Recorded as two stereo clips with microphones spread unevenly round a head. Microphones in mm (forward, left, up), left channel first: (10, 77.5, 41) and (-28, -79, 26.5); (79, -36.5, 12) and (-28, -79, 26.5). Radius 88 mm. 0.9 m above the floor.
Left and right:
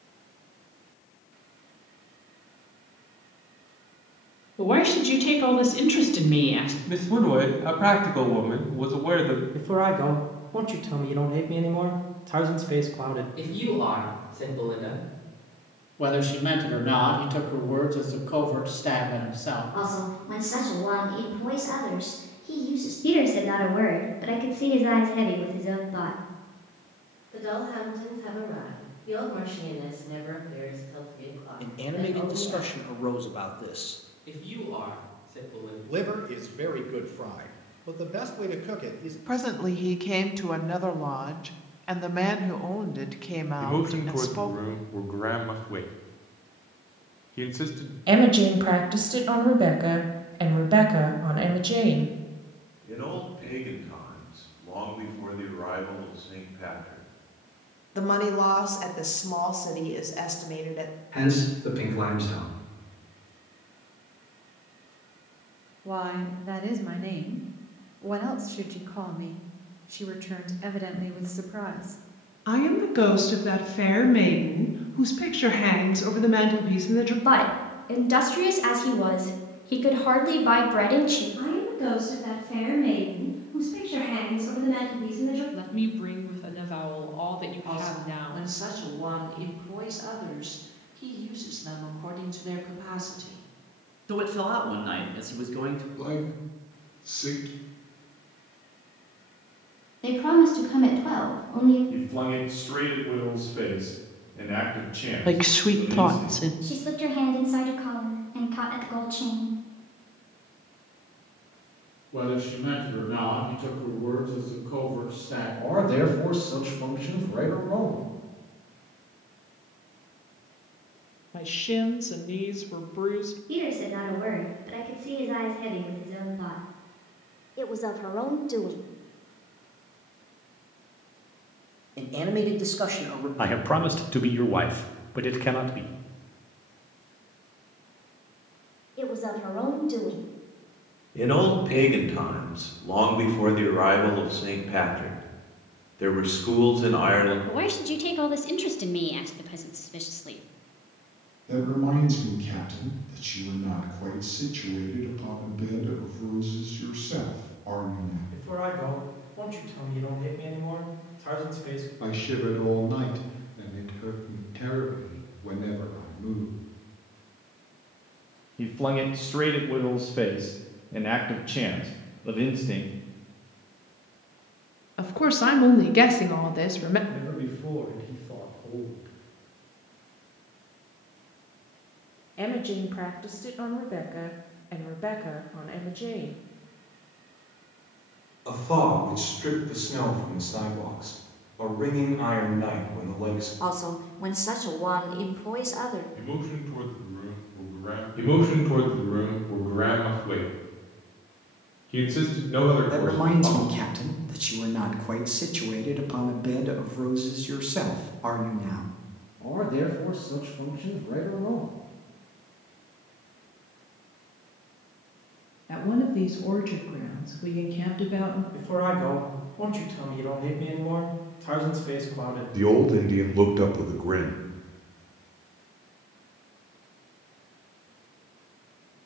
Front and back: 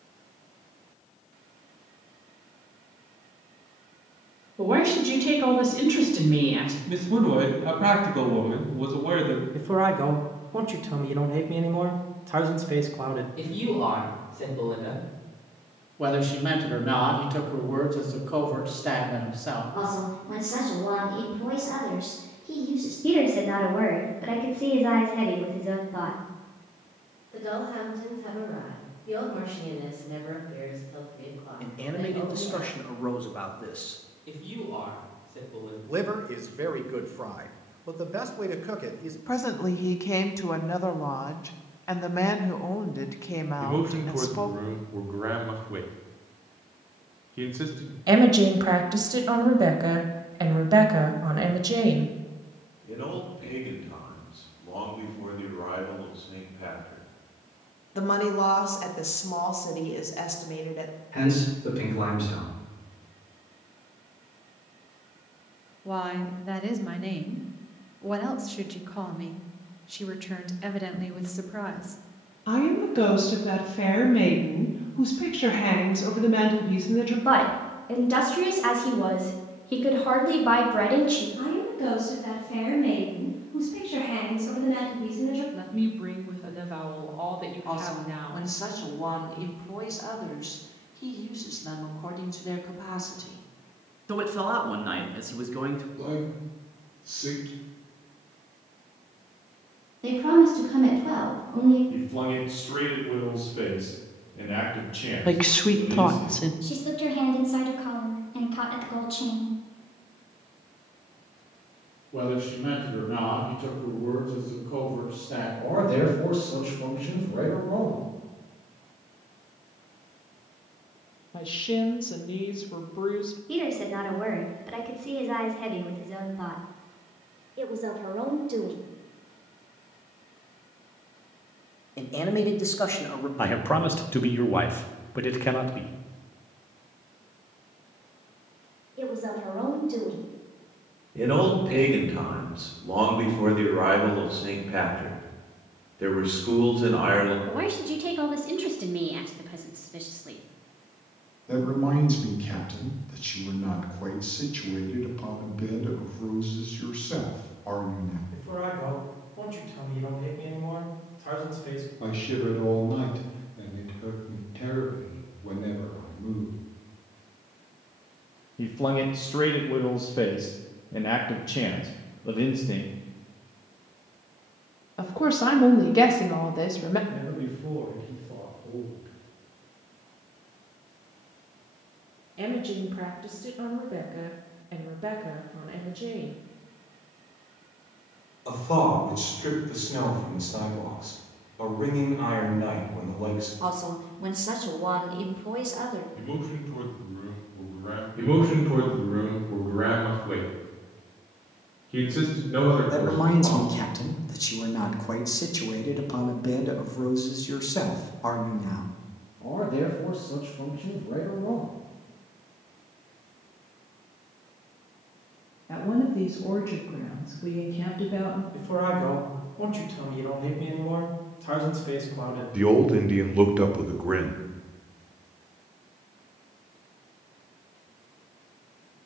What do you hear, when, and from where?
4.6 s a woman speaking: 125° left, 1.1 m
6.9 s a man speaking: 160° left, 1.0 m
9.5 s a man speaking: 100° right, 0.7 m
13.4 s a man speaking: 50° left, 3 m
16.0 s a man speaking: 100° left, 1.2 m
19.7 s a woman speaking: 95° left, 2 m
23.0 s a woman speaking: 100° left, 1.2 m
27.3 s a woman speaking: 55° left, 2.5 m
31.6 s a man speaking: 75° left, 0.7 m
34.3 s a man speaking: 50° left, 2.5 m
35.9 s a man speaking: 90° right, 0.8 m
39.3 s a woman speaking: 15° right, 0.6 m
43.6 s a man speaking: 140° left, 0.6 m
48.1 s a woman speaking: 120° right, 0.9 m
52.8 s a man speaking: straight ahead, 2.5 m
58.0 s a woman speaking: 30° left, 0.9 m
61.1 s a man speaking: 50° left, 3 m
65.8 s a woman speaking: 55° right, 0.8 m
72.5 s a woman speaking: 70° left, 1.0 m
77.2 s a woman speaking: 95° left, 1.2 m
81.4 s a woman speaking: 10° left, 1.6 m
85.5 s a woman speaking: 120° left, 0.9 m
87.7 s a woman speaking: 40° right, 1.8 m
94.1 s a man speaking: 80° right, 1.4 m
96.0 s a man speaking: 140° left, 2.0 m
100.0 s a woman speaking: 135° left, 1.9 m
101.9 s a man speaking: straight ahead, 2.5 m
105.2 s a woman speaking: 10° right, 0.6 m
106.6 s a woman speaking: 5° right, 2 m
112.1 s a man speaking: 80° left, 2.5 m
115.6 s a man speaking: 65° left, 2.5 m
121.3 s a woman speaking: 40° left, 0.6 m
123.5 s a woman speaking: 65° right, 1.9 m
127.6 s a woman speaking: 145° left, 0.7 m
132.0 s a man speaking: 35° right, 0.9 m
133.4 s a man speaking: straight ahead, 0.7 m
139.0 s a woman speaking: 140° left, 1.5 m
141.2 s a man speaking: 120° left, 1.5 m
147.5 s a woman speaking: 120° left, 0.6 m
151.5 s a man speaking: 55° right, 1.7 m
158.3 s a man speaking: 45° left, 2.5 m
162.0 s a man speaking: 70° left, 1.7 m
168.6 s a man speaking: 10° right, 0.6 m
175.0 s a woman speaking: 75° left, 0.7 m
177.1 s a man speaking: 135° left, 1.5 m
182.4 s a woman speaking: 155° left, 0.6 m
188.4 s a man speaking: 15° left, 3 m
193.6 s a woman speaking: 150° left, 0.8 m
196.2 s a man speaking: 35° left, 1.8 m
198.2 s a man speaking: 115° left, 1.4 m
202.9 s a man speaking: 25° right, 1.0 m
209.4 s a man speaking: 45° left, 0.8 m
215.7 s a woman speaking: 75° left, 0.9 m
218.5 s a man speaking: 20° left, 2 m
222.5 s a man speaking: 75° right, 0.9 m